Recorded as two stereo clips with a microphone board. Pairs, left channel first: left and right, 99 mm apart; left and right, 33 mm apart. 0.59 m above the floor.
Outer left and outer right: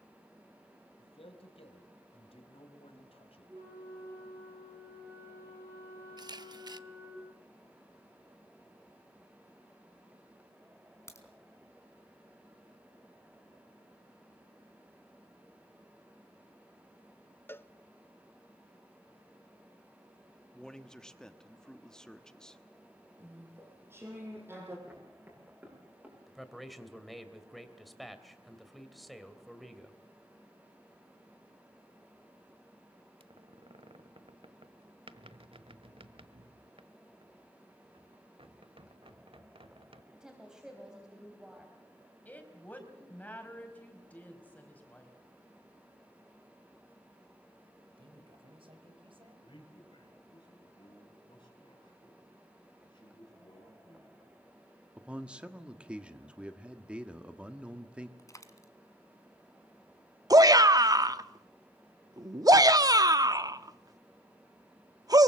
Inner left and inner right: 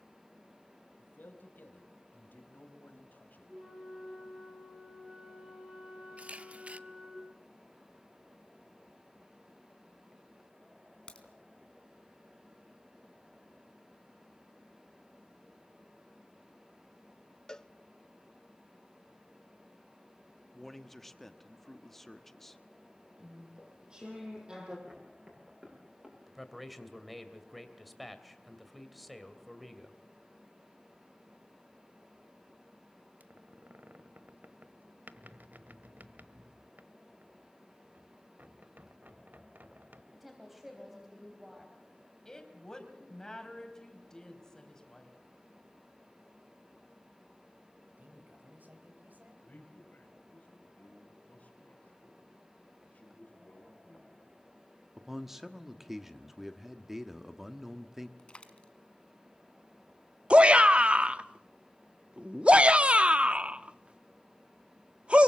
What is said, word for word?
They fell together and did no more than touch it. Mornings are spent in fruitless searches. Chewing apple. Preparations were made with great dispatch, and the fleet sailed for Riga. The temple shrivels into a boudoir. It wouldn't matter if you did, said his wife. On several occasions, we have had data of unknown things. Hoo-yah! Woo-yah! Hoo!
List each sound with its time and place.
1.0 s a man speaking: 70° left (ahead or behind), 3 m
3.5 s a flute: 35° right (ahead or behind), 7.5 m
6.2 s a camera shutter: 45° right (ahead or behind), 0.8 m
11.1 s a crack: 30° left (ahead or behind), 3.5 m
17.5 s a cowbell: 20° left (ahead or behind), 0.6 m
20.5 s a man speaking: 5° left (ahead or behind), 1.2 m
23.2 s chewing: 25° right (ahead or behind), 5.5 m
24.9 s footsteps: 20° right (ahead or behind), 9.5 m; by 26.2 s 15° right (ahead or behind), 9 m
26.3 s a man speaking: centre (ahead or behind), 2 m
33.2 s a squeak: 65° right (ahead or behind), 1.2 m
40.1 s a woman speaking: 5° right (ahead or behind), 3.5 m
42.2 s a woman speaking: 15° left (ahead or behind), 4.5 m
47.9 s a woman speaking: 60° right (ahead or behind), 3.5 m
49.4 s a man speaking: 50° left (ahead or behind), 7.5 m
55.0 s a man speaking: 10° right (ahead or behind), 1.2 m
58.2 s a dropped coin: 35° left (ahead or behind), 1.5 m
60.3 s a shout: 35° right (ahead or behind), 0.9 m